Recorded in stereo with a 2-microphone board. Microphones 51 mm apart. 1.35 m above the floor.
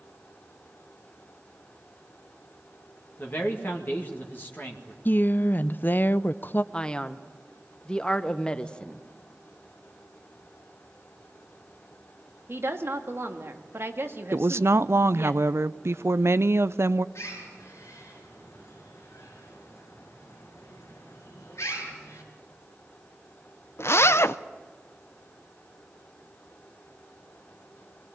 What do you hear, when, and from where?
3.2 s a man speaking: 40° left (ahead or behind), 2 m
5.0 s a woman speaking: 40° left (ahead or behind), 0.5 m
6.7 s a man speaking: 20° left (ahead or behind), 1.0 m
12.5 s a woman speaking: 50° right (ahead or behind), 1.9 m
14.3 s a woman speaking: 60° right (ahead or behind), 0.6 m
17.1 s a bird: 65° left (ahead or behind), 5.5 m
23.8 s a zipper: 55° left (ahead or behind), 0.6 m